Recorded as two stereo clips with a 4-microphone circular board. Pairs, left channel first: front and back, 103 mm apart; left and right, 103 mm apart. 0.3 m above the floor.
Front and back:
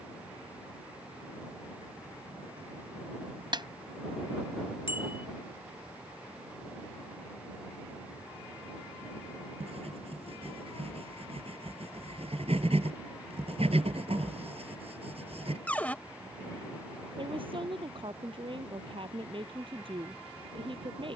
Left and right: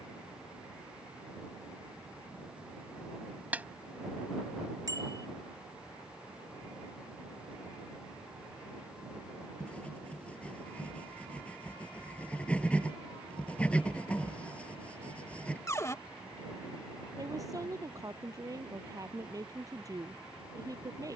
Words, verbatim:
There was so little carpentering or cabinet making to do that he could make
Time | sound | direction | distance
3.5 | a snare drum | 160° right | ?
4.9 | a bicycle bell | 35° right | ?
9.6 | writing | 170° left | ?
15.7 | a cupboard door | 65° left | ?
17.2 | a woman speaking | 145° right | ?